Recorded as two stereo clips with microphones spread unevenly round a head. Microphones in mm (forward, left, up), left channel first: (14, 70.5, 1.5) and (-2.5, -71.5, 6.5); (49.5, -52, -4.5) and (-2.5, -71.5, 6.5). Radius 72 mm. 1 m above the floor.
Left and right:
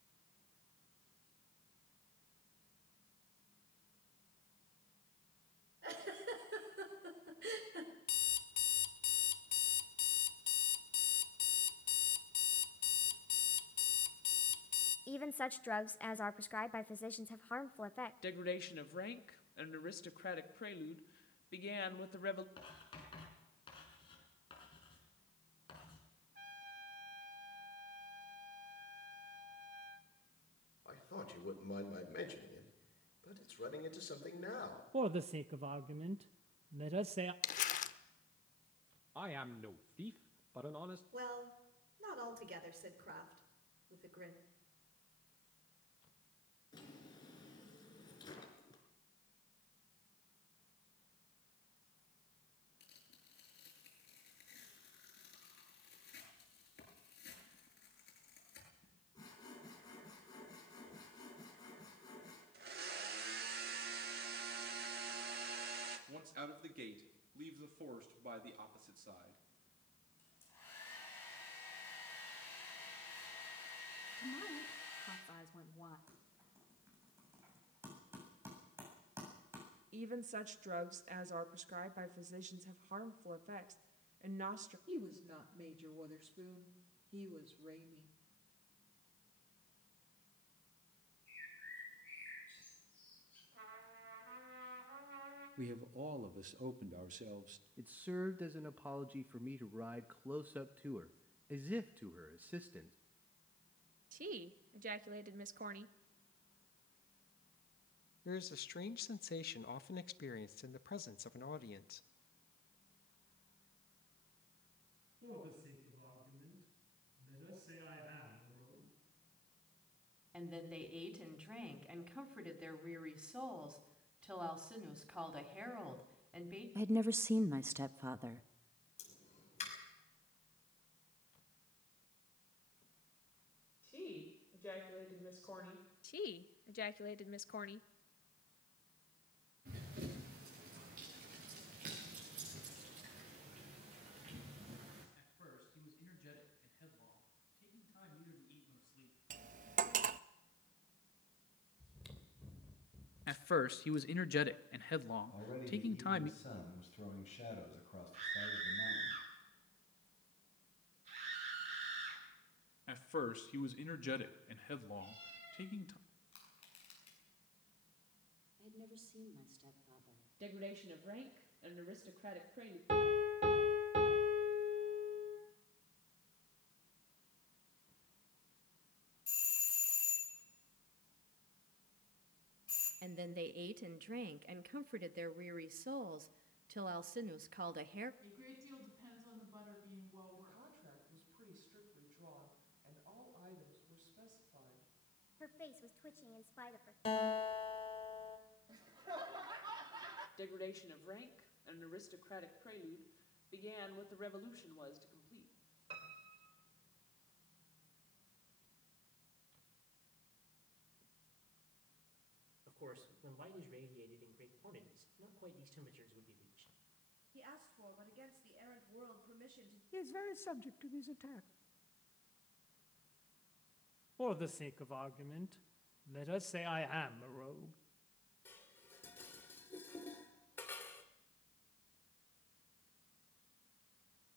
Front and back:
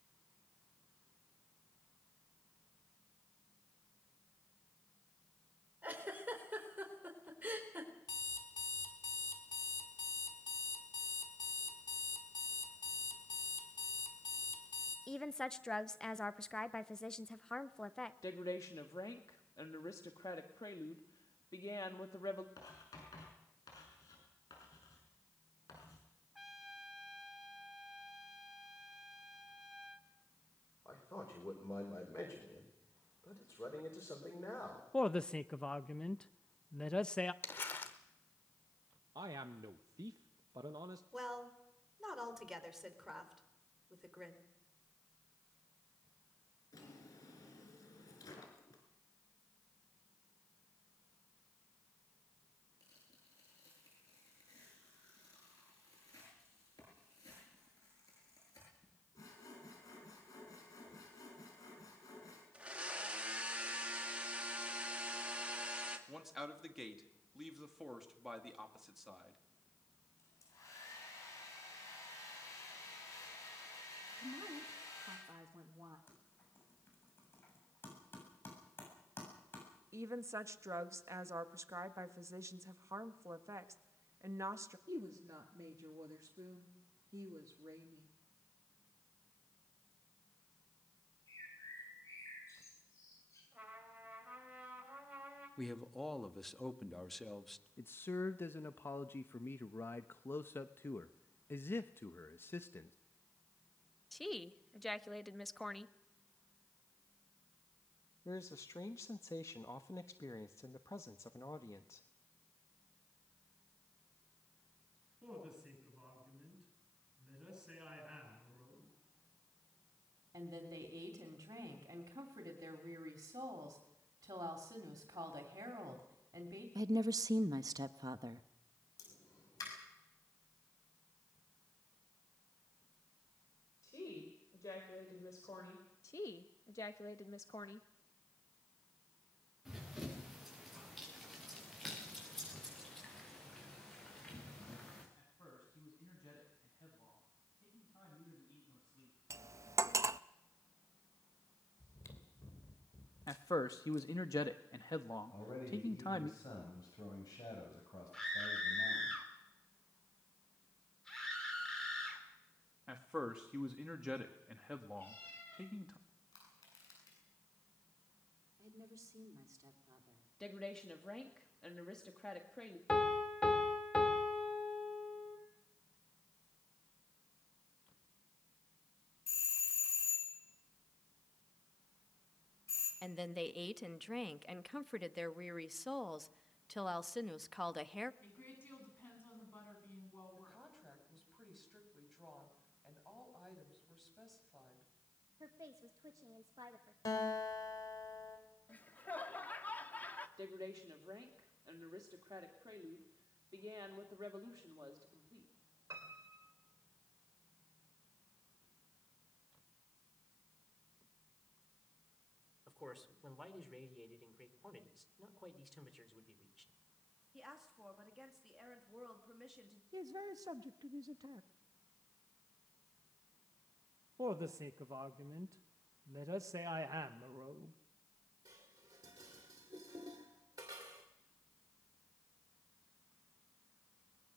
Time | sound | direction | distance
5.8 | a giggle | 100° right | 4 m
8.1 | an alarm clock | 65° left | 1.5 m
15.1 | a woman speaking | 30° left | 0.7 m
18.2 | a woman speaking | 70° left | 1.4 m
22.6 | writing | 25° left | 5.5 m
26.4 | a trumpet | 70° right | 1.8 m
30.9 | a man speaking | 85° left | 4.5 m
34.9 | a woman speaking | 50° right | 0.6 m
37.4 | crumpling | 85° left | 0.9 m
39.1 | a man speaking | 175° right | 0.7 m
41.1 | a woman speaking | 75° right | 4 m
46.7 | a drawer | 25° left | 4.5 m
52.8 | tearing paper | 75° left | 9 m
59.1 | sawing | 20° left | 6 m
62.5 | a blender | 95° right | 2.5 m
66.1 | a man speaking | 75° right | 2 m
70.2 | a hair dryer | 10° left | 9 m
74.2 | a woman speaking | 145° left | 1.7 m
76.1 | typing on a keyboard | 25° right | 7.5 m
79.9 | a woman speaking | 130° right | 1.5 m
84.9 | a woman speaking | 145° right | 1.7 m
91.3 | a bird | 5° left | 9.5 m
93.5 | a trumpet | 95° right | 6.5 m
95.6 | a man speaking | 65° right | 1.6 m
97.8 | a man speaking | 15° right | 0.8 m
104.1 | a woman speaking | 65° right | 1.0 m
108.2 | a man speaking | 75° left | 1.0 m
115.2 | a woman speaking | 85° right | 10 m
120.3 | a woman speaking | 175° right | 2.5 m
126.8 | a woman speaking | 170° right | 0.8 m
129.0 | a pop | 45° left | 5.5 m
133.8 | a woman speaking | 10° left | 4 m
136.0 | a woman speaking | 65° left | 0.9 m
139.7 | running footsteps | 75° right | 8 m
145.2 | a man speaking | 60° left | 8.5 m
149.3 | cutlery clinking | 130° right | 0.6 m
151.8 | chewing | 5° right | 3 m
153.3 | a man speaking | 70° left | 0.9 m
155.3 | a man speaking | 40° left | 7 m
158.1 | a scream | 60° right | 4 m
162.9 | a man speaking | 115° left | 1.6 m
165.0 | a cat meowing | 25° right | 9.5 m
166.3 | crushing | 35° left | 8 m
168.6 | a woman speaking | 150° right | 3 m
170.4 | a woman speaking | 55° right | 1.8 m
172.9 | a piano | 50° right | 3 m
179.3 | a doorbell | 25° left | 2.5 m
183.0 | a woman speaking | 70° right | 1.0 m
188.2 | a woman speaking | 30° right | 8.5 m
190.3 | a woman speaking | 65° right | 7.5 m
195.4 | a woman speaking | 155° left | 1.6 m
197.1 | a guitar | 35° left | 3.5 m
198.7 | laughter | 35° right | 2 m
200.4 | a woman speaking | 150° left | 2.5 m
205.9 | a piano | 145° right | 2.5 m
212.7 | a man speaking | 70° right | 3 m
217.3 | a woman speaking | 75° right | 2.5 m
219.9 | a man speaking | 160° left | 0.9 m
224.2 | a woman speaking | 170° left | 1.0 m
228.4 | dishes clattering | 160° left | 2 m